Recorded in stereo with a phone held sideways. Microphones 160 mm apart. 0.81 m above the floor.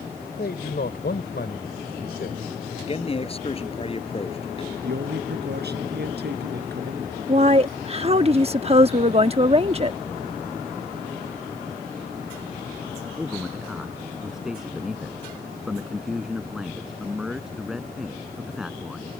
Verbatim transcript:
They do not want money, he said. Again the excursion party approached. The only precaution he had taken in coming. Why, how did you suppose we were going to arrange it? Over went the cot, with Stacy beneath it. From the confusion of blankets emerged the red face of the fat boy.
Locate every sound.
0.4 s a man speaking: 80° left
2.8 s a man speaking: 35° left (ahead or behind)
4.8 s a man speaking: 80° right
7.3 s a woman speaking: 35° right (ahead or behind)
13.2 s a man speaking: 5° right (ahead or behind)